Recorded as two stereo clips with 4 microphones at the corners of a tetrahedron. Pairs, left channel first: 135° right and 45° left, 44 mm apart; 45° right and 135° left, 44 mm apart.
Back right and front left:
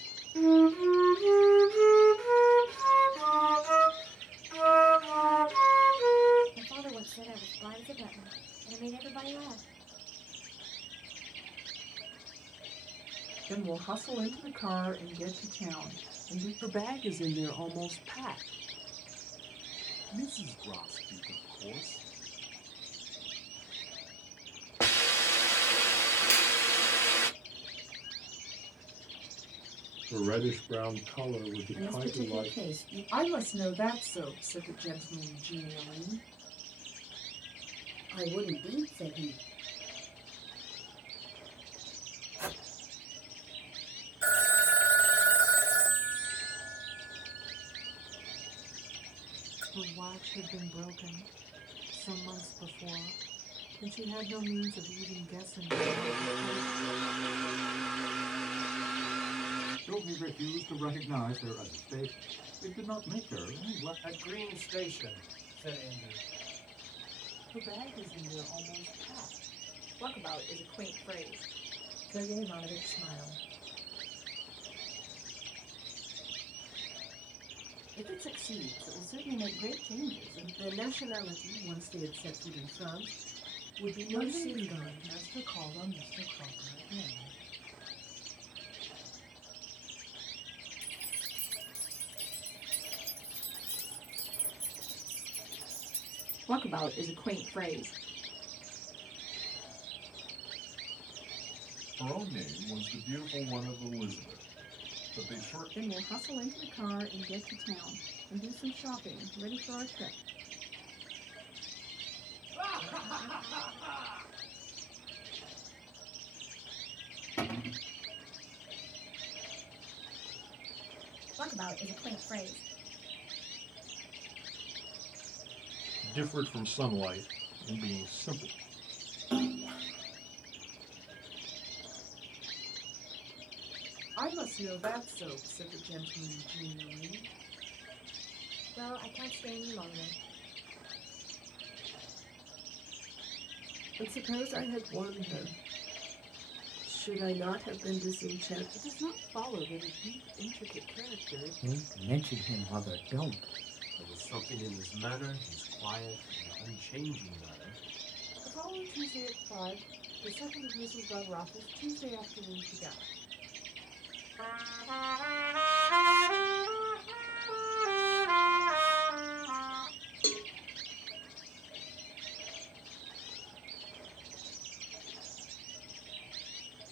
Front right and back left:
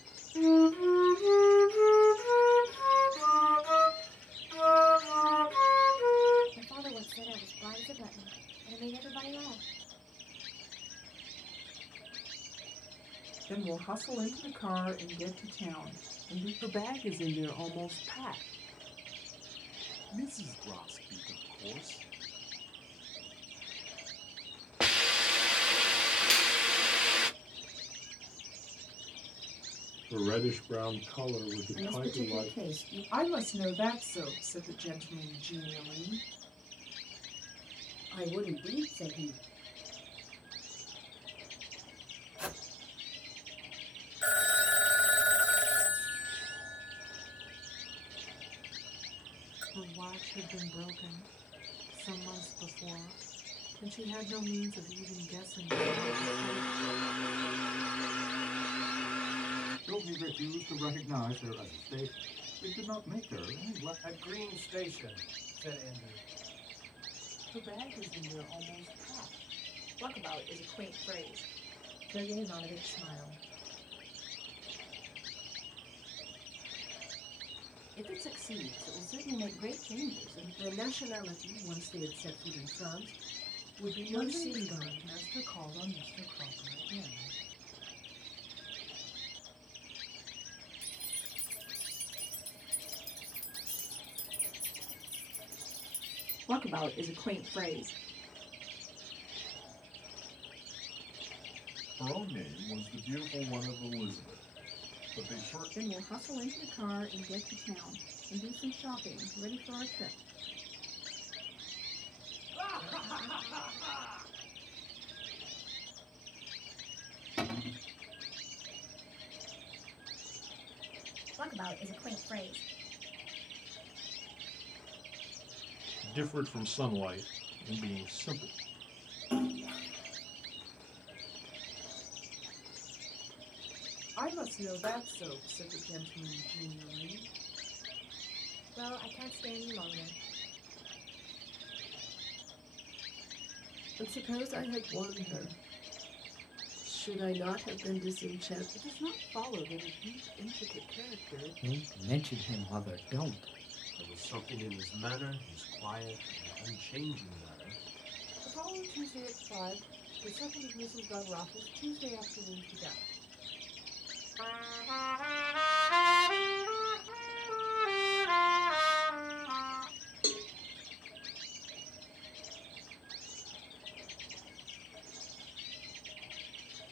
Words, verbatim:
father once said I was bright as a button, and I made everybody laugh. Then we'll hustle into the car and get to town. And her bag is in there almost packed. Missus Grosbeak, of course. A reddish-brown color with a tiger-like... case. I must know that soap, said the gentleman genially. I would indeed, said he. Her watch had been broken some months before, and she had no means of even guessing. Sylvie refused to recognize her as a station. It did not make her any less. A green station, said Andrew. Her bag is in there almost packed. Walkabout is a quaint phrase. Sergei Ivanovich smiled. If it succeeds, it will certainly make great changes, and the nationality, once they had set foot in France, would be no safeguard. Master called on Mister Crocker again. Walkabout is a quaint phrase. Her own name was the beautiful one of Elizabeth. But they shortly will hustle into the car and get to town and do some shopping, ready for our trip. Walkabout is a quaint phrase. Differed from sunlight in being simple. I must know that soap, said the gentleman genially. Well, I can't stay any longer. But suppose I had won her. Should I not have been disenchanted? It does not follow that a deep, intricate character... Don't mention him, Mother, don't. There was something in his manner, his quiet and unchanging manner. The following Tuesday at five, the second of Missus Gogolopoulos, Tuesday afternoon to dinner.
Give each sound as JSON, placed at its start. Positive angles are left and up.
{"t": 0.3, "sound": "a flute", "azimuth_deg": -70, "distance_m": 0.6}
{"t": 6.6, "sound": "a woman speaking", "azimuth_deg": -10, "distance_m": 0.7}
{"t": 13.5, "sound": "a woman speaking", "azimuth_deg": -15, "distance_m": 1.1}
{"t": 16.6, "sound": "a woman speaking", "azimuth_deg": -55, "distance_m": 0.5}
{"t": 20.1, "sound": "a man speaking", "azimuth_deg": -140, "distance_m": 0.5}
{"t": 24.8, "sound": "a hiss", "azimuth_deg": -155, "distance_m": 0.7}
{"t": 26.3, "sound": "a finger snap", "azimuth_deg": -120, "distance_m": 0.6}
{"t": 30.1, "sound": "a man speaking", "azimuth_deg": 30, "distance_m": 1.4}
{"t": 31.8, "sound": "a woman speaking", "azimuth_deg": 60, "distance_m": 1.7}
{"t": 33.1, "sound": "a woman speaking", "azimuth_deg": -115, "distance_m": 1.2}
{"t": 38.1, "sound": "a woman speaking", "azimuth_deg": 15, "distance_m": 0.9}
{"t": 42.4, "sound": "a whoosh", "azimuth_deg": 75, "distance_m": 1.3}
{"t": 44.2, "sound": "a phone ringing", "azimuth_deg": 60, "distance_m": 1.5}
{"t": 49.7, "sound": "a woman speaking", "azimuth_deg": 55, "distance_m": 1.5}
{"t": 55.7, "sound": "a blender", "azimuth_deg": -65, "distance_m": 0.5}
{"t": 59.9, "sound": "a man speaking", "azimuth_deg": 155, "distance_m": 1.6}
{"t": 64.0, "sound": "a man speaking", "azimuth_deg": 145, "distance_m": 1.6}
{"t": 67.5, "sound": "a woman speaking", "azimuth_deg": 65, "distance_m": 1.6}
{"t": 70.0, "sound": "a woman speaking", "azimuth_deg": -120, "distance_m": 1.0}
{"t": 72.1, "sound": "a woman speaking", "azimuth_deg": -115, "distance_m": 0.9}
{"t": 78.0, "sound": "a woman speaking", "azimuth_deg": 65, "distance_m": 1.1}
{"t": 80.6, "sound": "a woman speaking", "azimuth_deg": 35, "distance_m": 1.1}
{"t": 84.1, "sound": "a woman speaking", "azimuth_deg": -85, "distance_m": 0.9}
{"t": 90.8, "sound": "keys jangling", "azimuth_deg": 35, "distance_m": 0.8}
{"t": 96.5, "sound": "a woman speaking", "azimuth_deg": 160, "distance_m": 1.6}
{"t": 102.0, "sound": "a man speaking", "azimuth_deg": -40, "distance_m": 1.0}
{"t": 105.8, "sound": "a woman speaking", "azimuth_deg": 160, "distance_m": 0.7}
{"t": 112.5, "sound": "laughter", "azimuth_deg": 15, "distance_m": 0.8}
{"t": 117.4, "sound": "a cupboard door", "azimuth_deg": -140, "distance_m": 0.8}
{"t": 121.4, "sound": "a woman speaking", "azimuth_deg": 95, "distance_m": 1.1}
{"t": 126.0, "sound": "a man speaking", "azimuth_deg": 75, "distance_m": 0.7}
{"t": 129.3, "sound": "a splash", "azimuth_deg": 110, "distance_m": 1.3}
{"t": 134.2, "sound": "a woman speaking", "azimuth_deg": 0, "distance_m": 1.0}
{"t": 138.8, "sound": "a woman speaking", "azimuth_deg": -85, "distance_m": 0.7}
{"t": 144.0, "sound": "a woman speaking", "azimuth_deg": 50, "distance_m": 1.1}
{"t": 148.7, "sound": "a woman speaking", "azimuth_deg": -85, "distance_m": 0.6}
{"t": 151.6, "sound": "a man speaking", "azimuth_deg": 35, "distance_m": 0.6}
{"t": 154.0, "sound": "a man speaking", "azimuth_deg": -160, "distance_m": 1.3}
{"t": 158.4, "sound": "a woman speaking", "azimuth_deg": -175, "distance_m": 1.1}
{"t": 164.4, "sound": "a trumpet", "azimuth_deg": 60, "distance_m": 0.5}
{"t": 170.2, "sound": "a cowbell", "azimuth_deg": 180, "distance_m": 0.7}